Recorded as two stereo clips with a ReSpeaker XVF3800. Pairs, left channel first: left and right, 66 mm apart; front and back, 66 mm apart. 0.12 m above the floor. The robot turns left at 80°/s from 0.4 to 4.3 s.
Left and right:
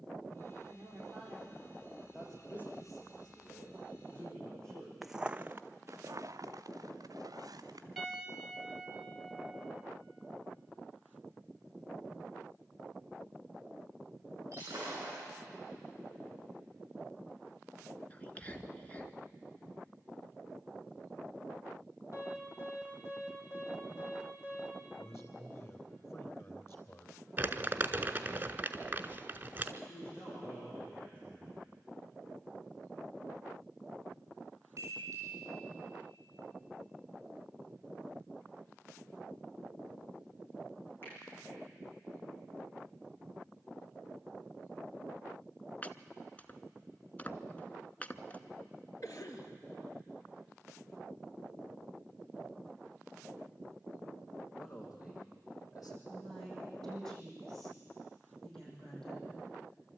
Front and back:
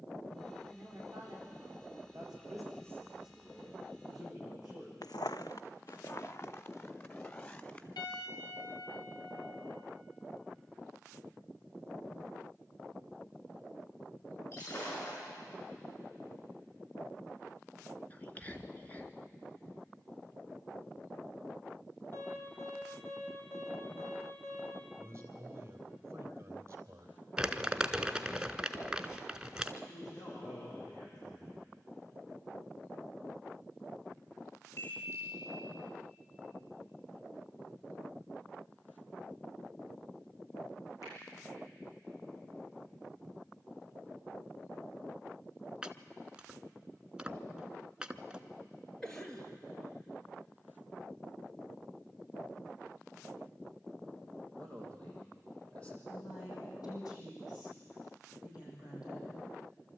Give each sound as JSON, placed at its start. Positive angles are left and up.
{"t": 0.7, "sound": "a woman speaking", "azimuth_deg": -90, "distance_m": 7.0}
{"t": 2.1, "sound": "a man speaking", "azimuth_deg": -175, "distance_m": 7.5}
{"t": 5.0, "sound": "footsteps", "azimuth_deg": 0, "distance_m": 0.6}
{"t": 8.0, "sound": "a piano", "azimuth_deg": 0, "distance_m": 5.5}
{"t": 14.5, "sound": "breaking glass", "azimuth_deg": -45, "distance_m": 9.5}
{"t": 18.1, "sound": "whispering", "azimuth_deg": 45, "distance_m": 1.5}
{"t": 22.1, "sound": "an alarm", "azimuth_deg": 55, "distance_m": 3.5}
{"t": 25.0, "sound": "a man speaking", "azimuth_deg": 130, "distance_m": 3.0}
{"t": 27.4, "sound": "crumpling", "azimuth_deg": -110, "distance_m": 0.9}
{"t": 29.9, "sound": "a man speaking", "azimuth_deg": 20, "distance_m": 8.5}
{"t": 34.8, "sound": "a chime", "azimuth_deg": -45, "distance_m": 7.0}
{"t": 41.0, "sound": "a finger snap", "azimuth_deg": 30, "distance_m": 7.0}
{"t": 45.8, "sound": "chopping", "azimuth_deg": 120, "distance_m": 0.7}
{"t": 49.0, "sound": "a cough", "azimuth_deg": 75, "distance_m": 3.0}
{"t": 54.6, "sound": "a man speaking", "azimuth_deg": 70, "distance_m": 4.5}
{"t": 56.1, "sound": "a woman speaking", "azimuth_deg": 10, "distance_m": 7.0}